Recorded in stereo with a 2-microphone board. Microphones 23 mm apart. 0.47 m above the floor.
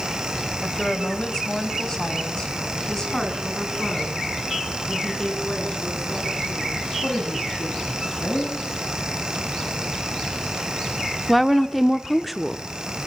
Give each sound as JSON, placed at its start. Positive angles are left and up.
{"t": 0.6, "sound": "a woman speaking", "side_deg": 25, "distance_m": 2.5}
{"t": 7.0, "sound": "a woman speaking", "side_deg": 70, "distance_m": 4.0}
{"t": 11.3, "sound": "a woman speaking", "side_deg": 0, "distance_m": 0.8}